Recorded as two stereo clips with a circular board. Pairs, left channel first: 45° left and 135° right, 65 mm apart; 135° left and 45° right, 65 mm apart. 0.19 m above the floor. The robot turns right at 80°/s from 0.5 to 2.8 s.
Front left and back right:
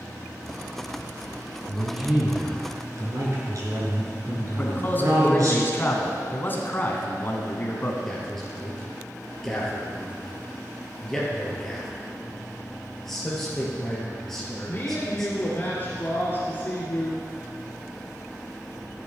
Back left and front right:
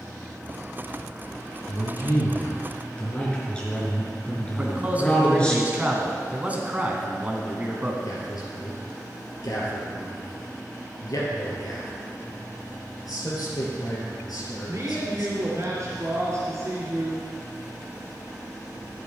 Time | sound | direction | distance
1.7 | a man speaking | 120° left | 3.5 m
4.6 | a man speaking | 10° left | 1.8 m
8.1 | a man speaking | 130° left | 3.5 m
14.7 | a woman speaking | 15° right | 2.5 m